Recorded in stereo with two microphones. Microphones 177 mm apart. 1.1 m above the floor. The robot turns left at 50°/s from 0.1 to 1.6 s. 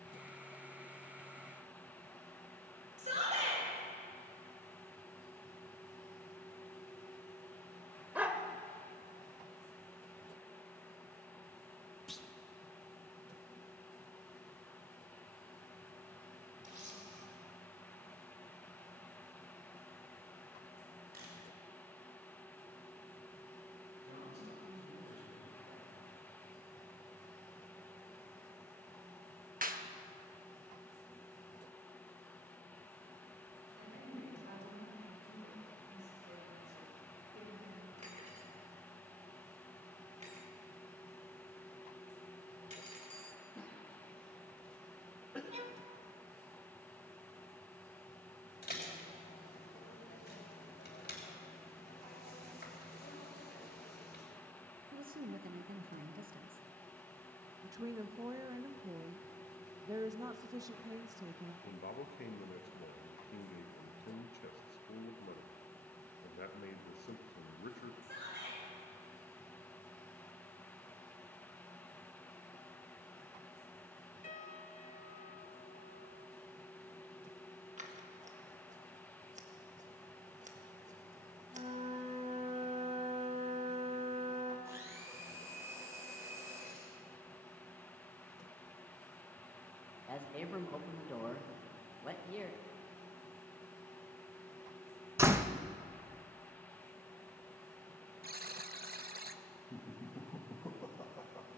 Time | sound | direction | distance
3.0 | a shout | 40° right (ahead or behind) | 6 m
8.2 | a dog barking | 10° right (ahead or behind) | 1.2 m
12.1 | a clunk | centre (ahead or behind) | 0.9 m
16.6 | a camera shutter | 45° right (ahead or behind) | 2.5 m
21.1 | a camera shutter | 60° right (ahead or behind) | 4.5 m
24.0 | a man speaking | 85° right | 5.5 m
29.6 | a clap | 50° right (ahead or behind) | 1.0 m
33.8 | a woman speaking | 80° right | 5.5 m
38.0 | cutlery clinking | 40° right (ahead or behind) | 2 m
43.5 | a cough | 5° left (ahead or behind) | 1.9 m
45.5 | a violin | 35° right (ahead or behind) | 0.9 m
48.6 | dishes clattering | 65° left (ahead or behind) | 3.5 m
54.9 | a woman speaking | 55° right (ahead or behind) | 0.8 m
57.6 | a woman speaking | 20° right (ahead or behind) | 0.6 m
61.6 | a man speaking | 70° left (ahead or behind) | 0.8 m
68.0 | a shout | 85° right | 5 m
74.2 | a piano | 45° left (ahead or behind) | 2 m
77.8 | scissors | 45° right (ahead or behind) | 1.4 m
81.5 | a flute | 35° right (ahead or behind) | 2 m
84.7 | a blender | 15° right (ahead or behind) | 3 m
90.1 | a man speaking | 10° left (ahead or behind) | 1.4 m
95.2 | a door slam | 15° right (ahead or behind) | 0.6 m
98.2 | a buzzer | 60° right (ahead or behind) | 0.6 m
99.7 | laughter | 15° left (ahead or behind) | 1.2 m